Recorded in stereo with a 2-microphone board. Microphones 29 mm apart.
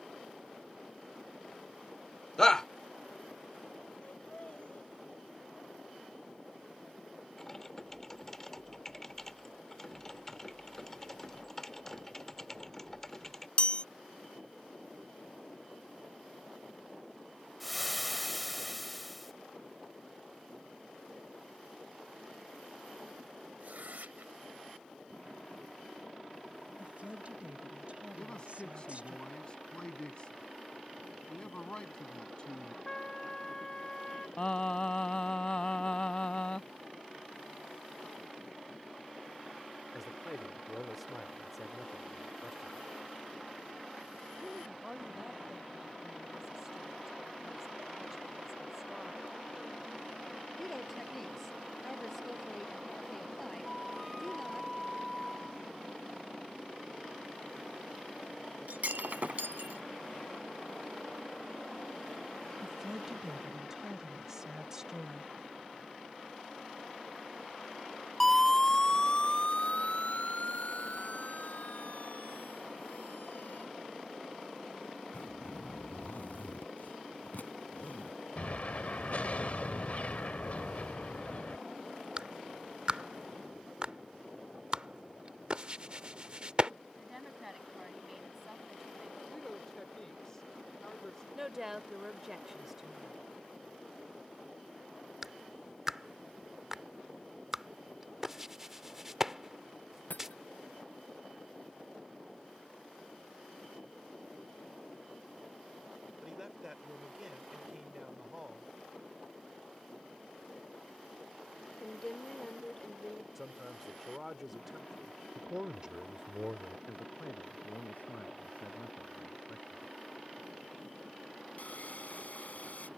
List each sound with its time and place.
2.4 s a shout: 20° left (ahead or behind)
4.0 s laughter: 50° left (ahead or behind)
7.4 s typing on a keyboard: 15° left (ahead or behind)
13.6 s a chime: 35° left (ahead or behind)
17.6 s frying: centre (ahead or behind)
23.6 s tearing paper: 70° right (ahead or behind)
26.8 s a woman speaking: 45° right (ahead or behind)
28.2 s a man speaking: 35° left (ahead or behind)
32.9 s a trumpet: 25° left (ahead or behind)
34.4 s singing: 35° left (ahead or behind)
39.9 s a man speaking: centre (ahead or behind)
44.4 s a woman speaking: 15° right (ahead or behind)
50.6 s a woman speaking: 5° left (ahead or behind)
53.6 s a flute: 5° right (ahead or behind)
58.7 s breaking glass: 65° right (ahead or behind)
62.6 s a woman speaking: 15° right (ahead or behind)
68.2 s a siren: 10° left (ahead or behind); by 73.7 s 75° left (ahead or behind)
75.1 s a zipper: 80° left
78.3 s an explosion: 55° left (ahead or behind)
82.2 s a clap: 35° right (ahead or behind)
87.0 s a woman speaking: 10° right (ahead or behind)
89.3 s a woman speaking: 20° left (ahead or behind)
91.3 s a woman speaking: 15° right (ahead or behind)
95.2 s a clap: 15° right (ahead or behind)
100.1 s breaking glass: 70° left (ahead or behind)
106.2 s a man speaking: 20° right (ahead or behind)
111.8 s a woman speaking: 20° left (ahead or behind)
113.3 s a man speaking: 5° right (ahead or behind)
115.3 s a man speaking: 25° right (ahead or behind)
116.9 s a man speaking: 70° left (ahead or behind)
121.6 s sawing: 65° left (ahead or behind)